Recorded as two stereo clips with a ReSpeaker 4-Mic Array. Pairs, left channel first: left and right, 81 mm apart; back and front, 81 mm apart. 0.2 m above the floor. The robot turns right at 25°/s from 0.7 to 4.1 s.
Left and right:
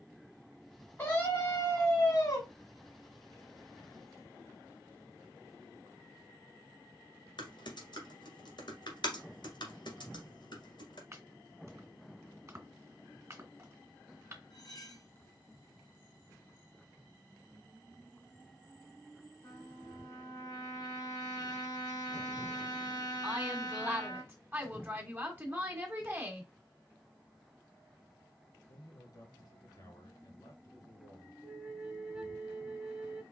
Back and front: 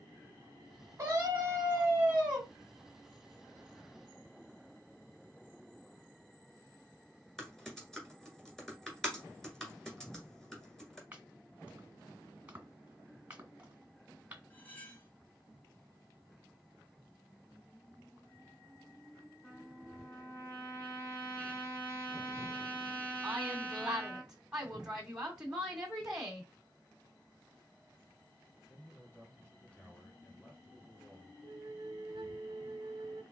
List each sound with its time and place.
1.0 s a scream: 35° left, 1.4 m; by 2.5 s 75° left, 1.4 m
7.4 s typing on a keyboard: 95° left, 1.7 m
11.1 s chopping: 60° right, 1.9 m
14.5 s cutlery clinking: 115° left, 1.3 m
19.4 s a trumpet: 110° left, 2 m
23.2 s a woman speaking: 75° right, 1.7 m
28.7 s a man speaking: 110° left, 3 m
31.4 s a flute: 20° right, 0.9 m